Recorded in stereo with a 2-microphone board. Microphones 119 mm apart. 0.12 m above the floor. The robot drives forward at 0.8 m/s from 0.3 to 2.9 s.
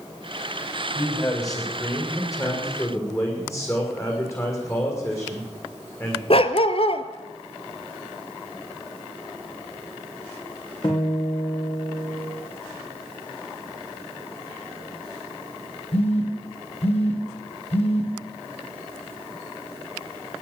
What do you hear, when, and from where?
0.9 s a man speaking: 30° left (ahead or behind), 4.5 m; by 6.2 s 25° left (ahead or behind), 6 m
6.3 s a dog barking: 55° left (ahead or behind), 0.8 m
10.8 s a guitar: 45° left (ahead or behind), 5.5 m
15.9 s a phone buzzing: 60° left (ahead or behind), 3 m